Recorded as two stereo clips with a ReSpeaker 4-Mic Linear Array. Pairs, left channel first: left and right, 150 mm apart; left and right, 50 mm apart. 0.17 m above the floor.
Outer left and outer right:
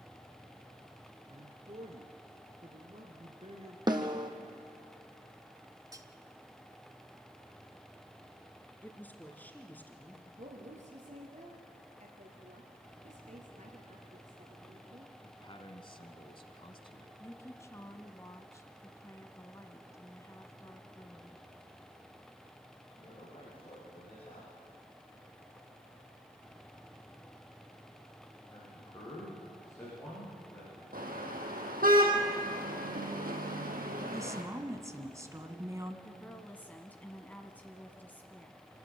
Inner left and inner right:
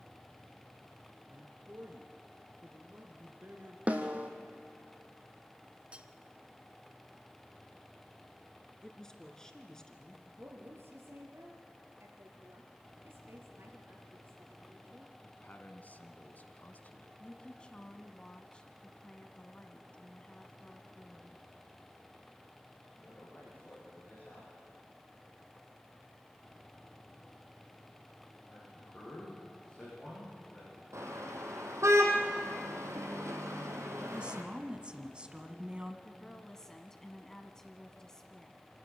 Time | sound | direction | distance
1.3 | a man speaking | 45° right (ahead or behind) | 1.6 m
3.9 | a snare drum | 30° right (ahead or behind) | 2.0 m
5.9 | cutlery clinking | 25° right (ahead or behind) | 1.0 m
8.8 | a woman speaking | 10° left (ahead or behind) | 2 m
10.3 | a woman speaking | 55° right (ahead or behind) | 3 m
15.2 | a man speaking | 35° left (ahead or behind) | 1.3 m
17.2 | a woman speaking | 20° left (ahead or behind) | 1.2 m
23.0 | a man speaking | 40° left (ahead or behind) | 7 m
28.5 | a man speaking | 20° left (ahead or behind) | 9 m
30.9 | a car horn | 75° right (ahead or behind) | 3 m
34.1 | a woman speaking | 20° right (ahead or behind) | 1.4 m
36.0 | a woman speaking | 10° left (ahead or behind) | 1.1 m